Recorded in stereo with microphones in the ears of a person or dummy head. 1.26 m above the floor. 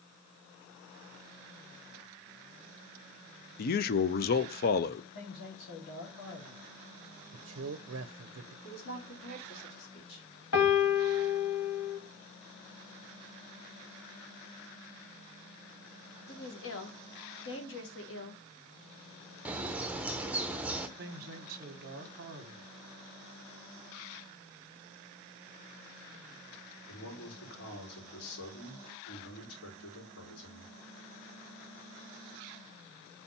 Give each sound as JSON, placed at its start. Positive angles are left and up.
{"t": 3.6, "sound": "a man speaking", "side_deg": 55, "distance_m": 0.5}
{"t": 5.1, "sound": "a man speaking", "side_deg": 60, "distance_m": 3.0}
{"t": 7.3, "sound": "a man speaking", "side_deg": -75, "distance_m": 0.5}
{"t": 8.6, "sound": "a woman speaking", "side_deg": 70, "distance_m": 3.0}
{"t": 10.5, "sound": "a piano", "side_deg": 85, "distance_m": 1.5}
{"t": 16.3, "sound": "a woman speaking", "side_deg": 65, "distance_m": 1.4}
{"t": 19.4, "sound": "a bird", "side_deg": -5, "distance_m": 0.5}
{"t": 21.0, "sound": "a man speaking", "side_deg": -55, "distance_m": 1.2}
{"t": 26.9, "sound": "a man speaking", "side_deg": 85, "distance_m": 4.0}